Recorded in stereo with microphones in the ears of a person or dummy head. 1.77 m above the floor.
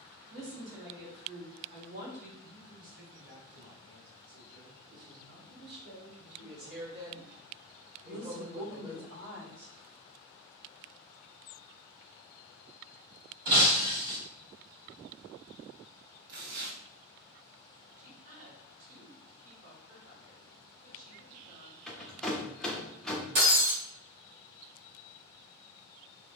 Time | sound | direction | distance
0.3 | a woman speaking | 75° right (ahead or behind) | 1.9 m
2.4 | a man speaking | 70° right (ahead or behind) | 1.9 m
4.9 | a man speaking | 50° right (ahead or behind) | 0.9 m
6.4 | a woman speaking | 25° right (ahead or behind) | 0.7 m
8.0 | a woman speaking | 75° right (ahead or behind) | 2.0 m
13.4 | breaking glass | 30° right (ahead or behind) | 1.5 m
16.3 | tearing paper | 50° right (ahead or behind) | 1.3 m
18.0 | a woman speaking | 85° right | 1.9 m
21.9 | a rattle | 5° left (ahead or behind) | 0.5 m
23.4 | breaking glass | 40° right (ahead or behind) | 1.4 m